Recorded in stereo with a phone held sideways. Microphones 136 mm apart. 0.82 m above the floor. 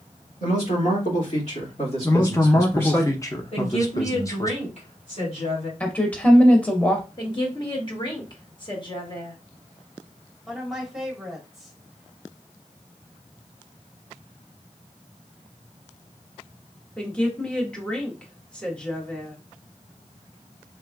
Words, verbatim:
The most remarkable feature of this the business most remarkable feature then of this business. Then give me a drink, said Javert. After ten minutes of walk. Then give me a drink, said Javert. One of my favorites. Then give me a drink, said Javert.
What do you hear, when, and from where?
0.4 s a man speaking: 75° left (ahead or behind), 2.5 m; by 3.0 s 15° left (ahead or behind), 1.6 m
2.0 s a man speaking: 25° left (ahead or behind), 0.6 m
3.5 s a woman speaking: 60° left (ahead or behind), 2.5 m
5.8 s a woman speaking: 10° left (ahead or behind), 0.7 m
7.2 s a woman speaking: 35° left (ahead or behind), 1.0 m
10.5 s a woman speaking: centre (ahead or behind), 1.5 m
17.0 s a woman speaking: 5° left (ahead or behind), 1.0 m